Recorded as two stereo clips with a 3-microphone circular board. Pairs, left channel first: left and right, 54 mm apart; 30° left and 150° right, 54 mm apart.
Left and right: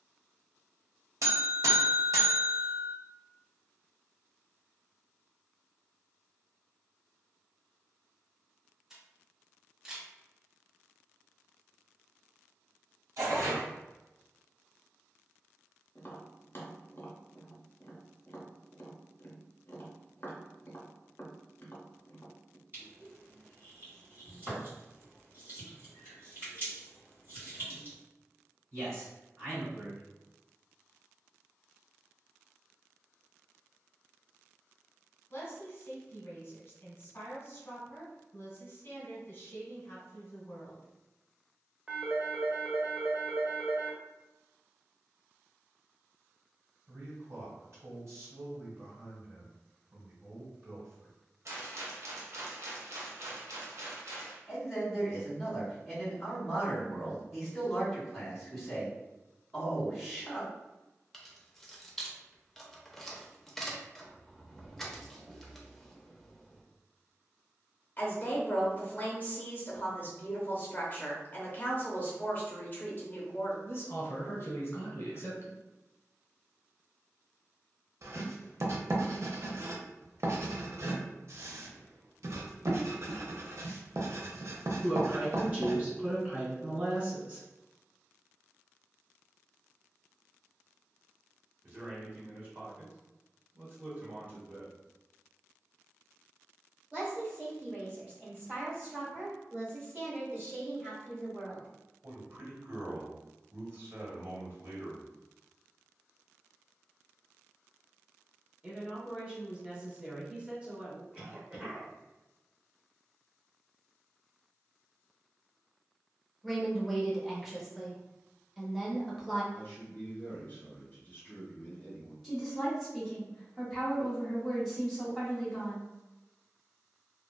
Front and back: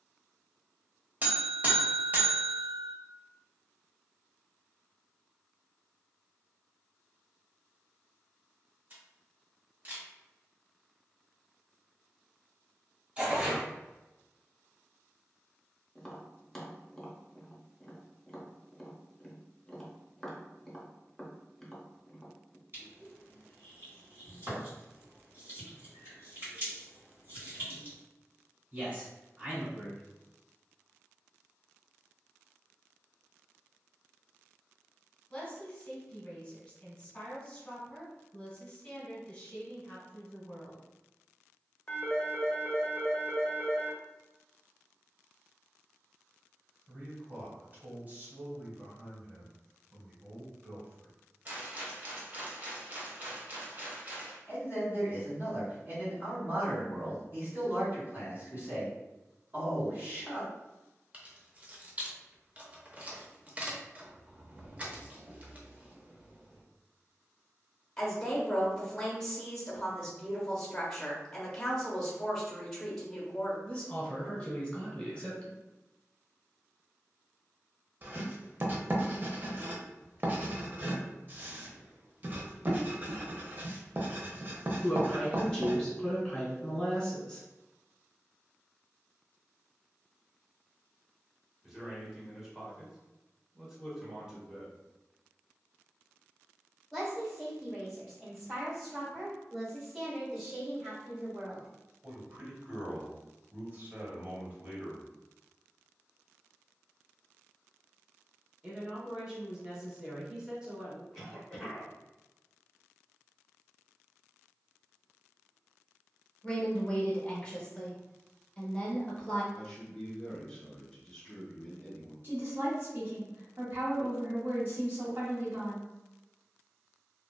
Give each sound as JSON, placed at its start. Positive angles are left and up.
{"t": 1.2, "sound": "a buzzer", "azimuth_deg": -95, "distance_m": 0.7}
{"t": 8.9, "sound": "a camera shutter", "azimuth_deg": -165, "distance_m": 1.0}
{"t": 13.2, "sound": "tearing paper", "azimuth_deg": -80, "distance_m": 1.1}
{"t": 15.9, "sound": "tapping", "azimuth_deg": 110, "distance_m": 0.6}
{"t": 22.7, "sound": "crushing", "azimuth_deg": -120, "distance_m": 1.7}
{"t": 28.7, "sound": "a man speaking", "azimuth_deg": -100, "distance_m": 1.8}
{"t": 35.3, "sound": "a woman speaking", "azimuth_deg": 95, "distance_m": 1.3}
{"t": 41.9, "sound": "a phone ringing", "azimuth_deg": -20, "distance_m": 0.6}
{"t": 46.9, "sound": "a man speaking", "azimuth_deg": -100, "distance_m": 1.7}
{"t": 51.5, "sound": "a rattle", "azimuth_deg": -100, "distance_m": 0.8}
{"t": 54.5, "sound": "a man speaking", "azimuth_deg": -170, "distance_m": 1.9}
{"t": 61.1, "sound": "keys jangling", "azimuth_deg": 175, "distance_m": 0.5}
{"t": 68.0, "sound": "a woman speaking", "azimuth_deg": 100, "distance_m": 0.9}
{"t": 73.7, "sound": "a man speaking", "azimuth_deg": 95, "distance_m": 1.2}
{"t": 78.0, "sound": "writing", "azimuth_deg": -100, "distance_m": 0.5}
{"t": 84.8, "sound": "a woman speaking", "azimuth_deg": -45, "distance_m": 1.6}
{"t": 91.6, "sound": "a man speaking", "azimuth_deg": -75, "distance_m": 1.1}
{"t": 96.9, "sound": "a woman speaking", "azimuth_deg": -60, "distance_m": 1.5}
{"t": 102.0, "sound": "a man speaking", "azimuth_deg": -105, "distance_m": 1.8}
{"t": 108.6, "sound": "a woman speaking", "azimuth_deg": -105, "distance_m": 1.0}
{"t": 111.1, "sound": "a cough", "azimuth_deg": -75, "distance_m": 0.9}
{"t": 116.4, "sound": "a woman speaking", "azimuth_deg": -10, "distance_m": 0.8}
{"t": 119.5, "sound": "a man speaking", "azimuth_deg": 110, "distance_m": 1.5}
{"t": 122.2, "sound": "a woman speaking", "azimuth_deg": -170, "distance_m": 1.2}